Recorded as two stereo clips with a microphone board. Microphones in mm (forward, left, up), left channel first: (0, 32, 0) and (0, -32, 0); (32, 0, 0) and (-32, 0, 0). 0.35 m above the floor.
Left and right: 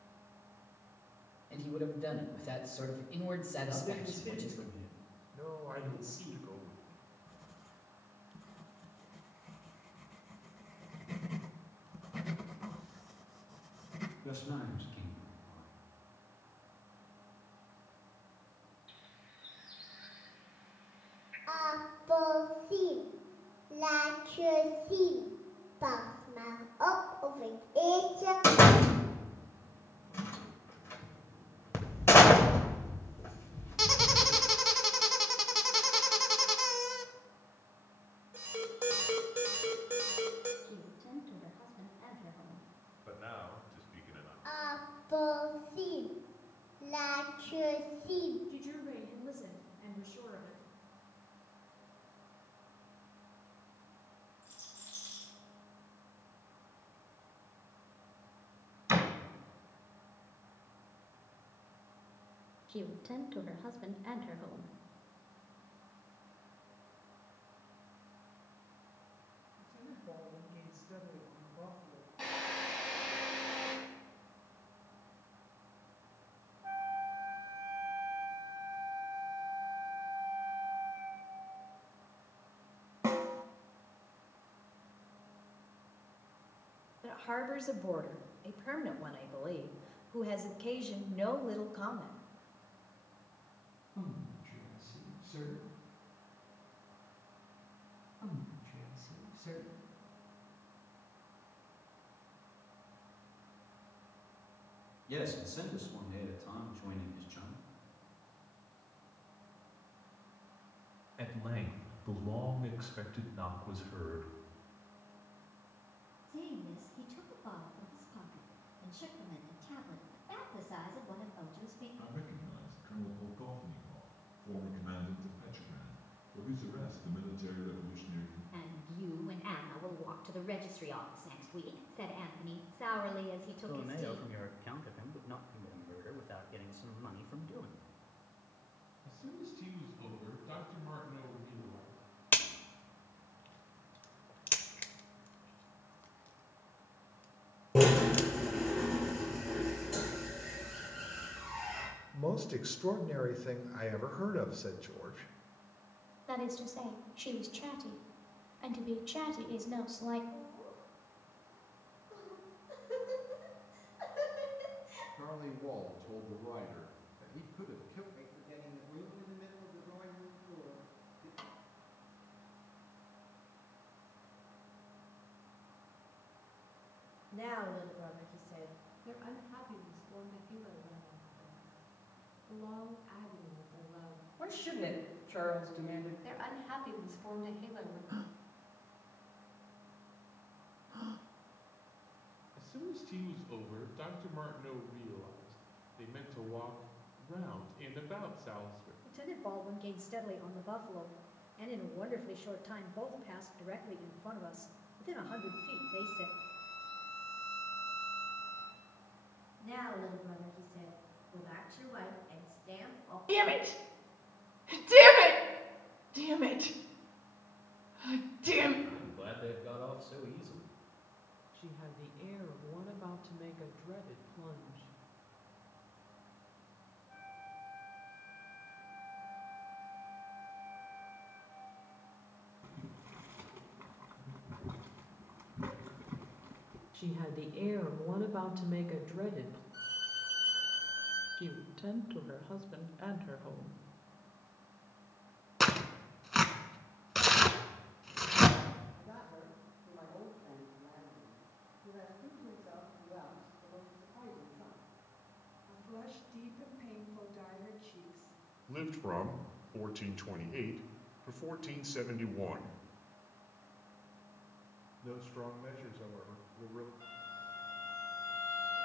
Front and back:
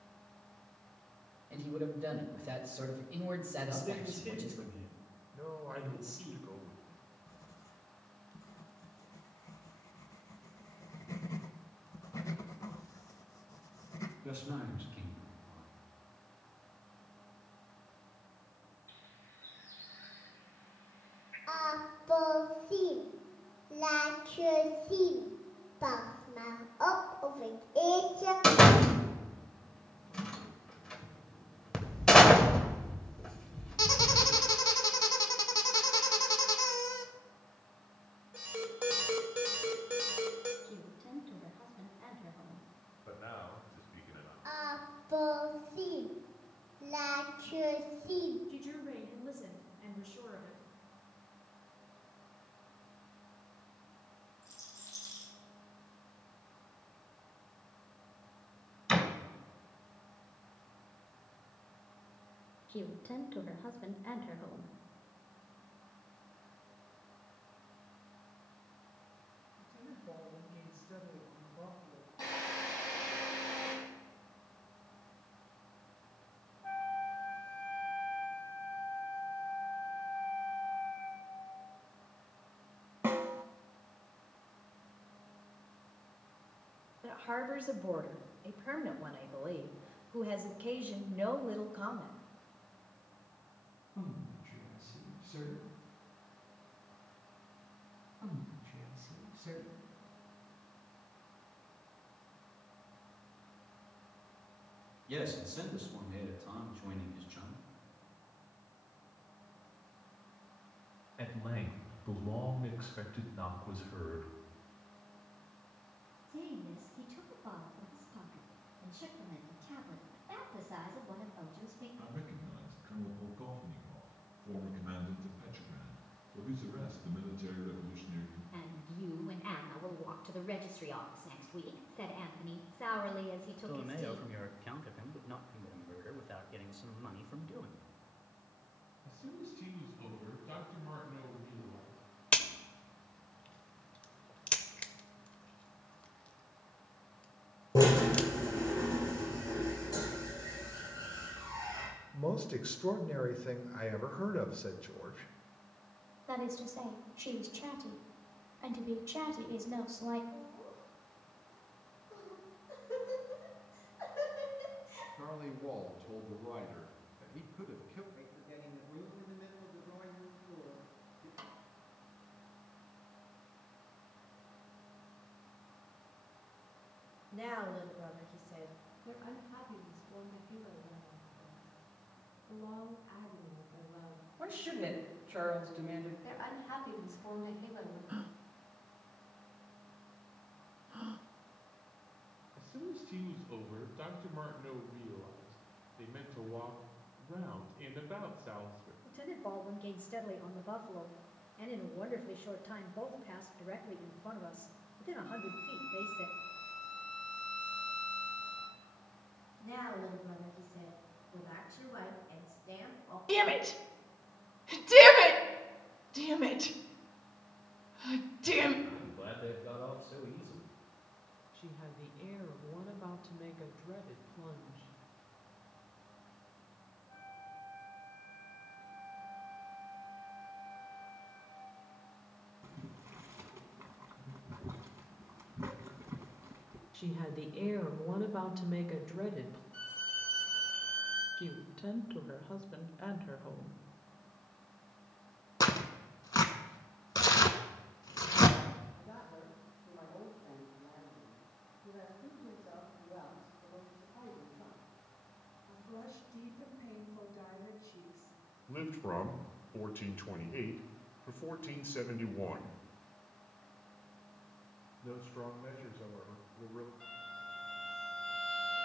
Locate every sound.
1.5 s a man speaking: 135° left, 1.8 m
3.6 s a man speaking: 95° left, 4 m
5.3 s a man speaking: 110° right, 1.0 m
7.3 s writing: 5° right, 0.6 m
14.2 s a man speaking: 115° left, 3.5 m
18.9 s a bird: 15° right, 1.7 m
21.5 s singing: 55° right, 1.4 m
28.4 s a door slam: 75° left, 1.1 m
33.8 s a squeak: 5° right, 0.9 m
38.3 s an alarm: 125° right, 1.3 m
40.6 s a woman speaking: 85° left, 2.5 m
43.1 s a man speaking: 10° right, 2 m
44.5 s singing: 140° left, 1.2 m
48.5 s a woman speaking: 85° left, 4 m
54.4 s a rattle: 40° left, 3 m
58.9 s a door slam: 80° right, 1.4 m
62.7 s a woman speaking: 30° right, 1.0 m
69.6 s a woman speaking: 60° left, 5 m
72.2 s a drill: 15° left, 4.5 m
76.6 s a flute: 70° right, 0.9 m
83.0 s a snare drum: 130° right, 0.6 m
87.0 s a woman speaking: 155° left, 1.1 m
94.0 s a man speaking: 55° left, 3.5 m
98.2 s a man speaking: 130° left, 3 m
105.1 s a man speaking: 110° left, 3.5 m
111.2 s a man speaking: 20° right, 1.3 m
116.3 s a woman speaking: 125° left, 2.0 m
122.0 s a man speaking: 125° left, 3.5 m
128.5 s a woman speaking: 45° left, 0.9 m
133.7 s a man speaking: 90° left, 1.0 m
139.1 s a man speaking: 70° left, 5 m
142.3 s a crack: 55° left, 0.6 m
147.8 s a drill: 5° left, 4 m
152.1 s a man speaking: 25° left, 0.9 m
156.3 s a woman speaking: 175° right, 1.7 m
160.3 s laughter: 45° left, 5 m
165.2 s a man speaking: 90° left, 2.5 m
168.1 s a man speaking: 55° left, 5 m
171.4 s a snare drum: 170° left, 1.3 m
177.3 s a woman speaking: 90° left, 2 m
179.1 s a woman speaking: 5° left, 4 m
184.4 s a woman speaking: 125° left, 2.5 m
186.2 s a woman speaking: 10° left, 2.5 m
188.1 s a gasp: 115° right, 0.6 m
192.6 s a man speaking: 170° left, 1.4 m
199.1 s a woman speaking: 30° left, 1.2 m
205.3 s a violin: 65° left, 1.1 m
209.6 s a woman speaking: 35° left, 4.5 m
213.3 s a shout: 80° right, 1.0 m
218.8 s a man speaking: 5° left, 1.4 m
221.5 s a woman speaking: 55° left, 1.2 m
227.1 s a flute: 10° left, 4 m
232.6 s boiling: 140° right, 0.7 m
236.9 s a woman speaking: 95° right, 0.9 m
239.7 s a violin: 70° left, 5 m
241.4 s a woman speaking: 45° right, 0.9 m
245.6 s tearing paper: straight ahead, 0.7 m
248.9 s a man speaking: 25° left, 2 m
255.7 s a woman speaking: 5° left, 2.5 m
258.7 s a man speaking: straight ahead, 1.0 m
265.0 s a man speaking: 20° left, 1.1 m
267.0 s a violin: 80° left, 3.5 m